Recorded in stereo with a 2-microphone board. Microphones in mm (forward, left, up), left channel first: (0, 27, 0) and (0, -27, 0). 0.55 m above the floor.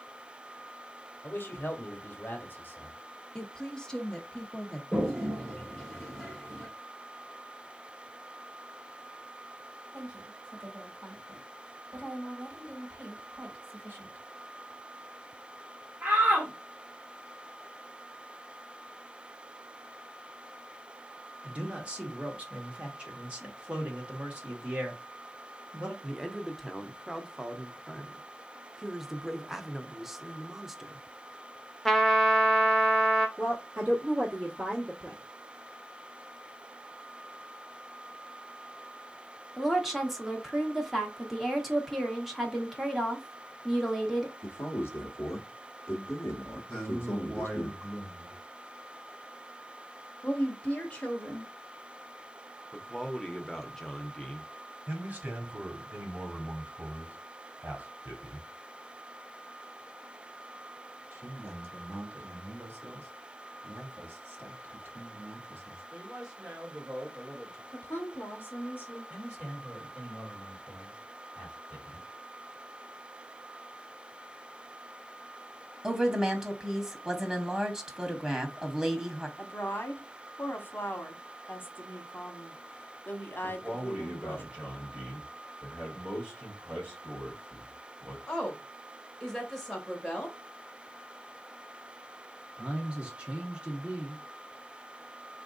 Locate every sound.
1.2 s a man speaking: 40° left (ahead or behind), 1.3 m
3.4 s a woman speaking: 15° left (ahead or behind), 0.8 m
4.9 s a toilet flushing: 5° right (ahead or behind), 2 m
9.9 s a woman speaking: 35° right (ahead or behind), 2.5 m
16.0 s a shout: 30° right (ahead or behind), 1.6 m
21.4 s a man speaking: 25° right (ahead or behind), 1.6 m
26.0 s a man speaking: 5° right (ahead or behind), 0.6 m
31.9 s a trumpet: centre (ahead or behind), 0.7 m
33.4 s a woman speaking: 25° right (ahead or behind), 1.4 m
39.6 s a woman speaking: 5° right (ahead or behind), 1.1 m
44.4 s a man speaking: 35° left (ahead or behind), 0.9 m
46.7 s a man speaking: 5° left (ahead or behind), 2.5 m
50.2 s a woman speaking: 25° left (ahead or behind), 1.1 m
52.7 s a man speaking: 10° left (ahead or behind), 0.6 m
54.9 s a man speaking: 30° right (ahead or behind), 1.5 m
61.1 s a man speaking: 45° right (ahead or behind), 1.6 m
65.9 s a man speaking: 15° right (ahead or behind), 1.5 m
67.7 s a woman speaking: 35° left (ahead or behind), 1.5 m
69.1 s a man speaking: 20° right (ahead or behind), 2.5 m
75.8 s a woman speaking: 15° right (ahead or behind), 0.9 m
79.4 s a woman speaking: 40° left (ahead or behind), 1.1 m
83.4 s a man speaking: 25° right (ahead or behind), 2 m
88.3 s a woman speaking: centre (ahead or behind), 2 m
92.6 s a man speaking: 20° right (ahead or behind), 1.1 m